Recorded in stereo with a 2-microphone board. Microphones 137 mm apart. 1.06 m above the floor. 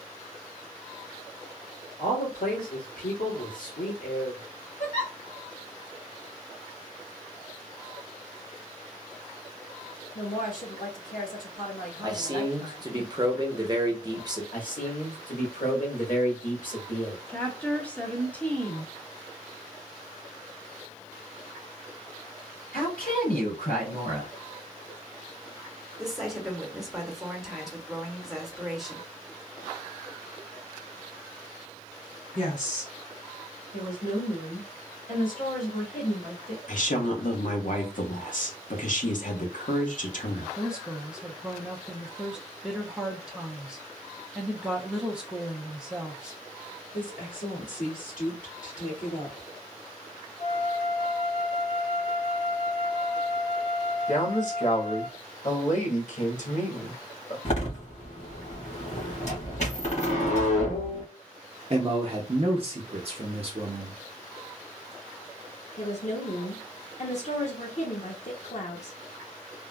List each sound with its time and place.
2.0 s a man speaking: 70° left (ahead or behind), 1.9 m
4.8 s a giggle: 65° left (ahead or behind), 1.7 m
10.2 s a woman speaking: 70° left (ahead or behind), 1.2 m
12.0 s a man speaking: 25° right (ahead or behind), 0.9 m
14.5 s a man speaking: 65° left (ahead or behind), 1.6 m
17.3 s a woman speaking: 10° left (ahead or behind), 0.9 m
22.7 s a woman speaking: 85° left, 2.5 m
26.0 s a woman speaking: centre (ahead or behind), 1.2 m
32.4 s a woman speaking: 55° left (ahead or behind), 2.5 m
33.7 s a woman speaking: 80° left, 1.5 m
36.7 s a woman speaking: 65° left (ahead or behind), 1.0 m
40.6 s a woman speaking: 5° right (ahead or behind), 0.5 m
46.9 s a woman speaking: 75° left (ahead or behind), 1.6 m
50.4 s a flute: 40° left (ahead or behind), 0.9 m
54.1 s a man speaking: 60° left (ahead or behind), 1.4 m
57.5 s a door slam: 55° left (ahead or behind), 1.7 m
61.7 s a man speaking: 40° right (ahead or behind), 0.7 m
65.8 s a woman speaking: 55° left (ahead or behind), 0.9 m